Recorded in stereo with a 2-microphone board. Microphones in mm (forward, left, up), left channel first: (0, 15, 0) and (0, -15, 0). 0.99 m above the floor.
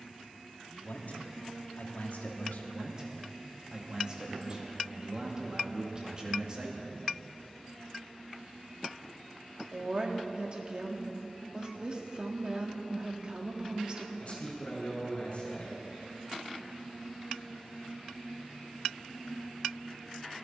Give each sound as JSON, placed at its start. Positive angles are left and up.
{"t": 0.8, "sound": "a man speaking", "side_deg": 60, "distance_m": 2.0}
{"t": 2.7, "sound": "a man speaking", "side_deg": -30, "distance_m": 2.0}
{"t": 9.7, "sound": "a woman speaking", "side_deg": -35, "distance_m": 1.7}
{"t": 14.2, "sound": "a man speaking", "side_deg": 45, "distance_m": 6.0}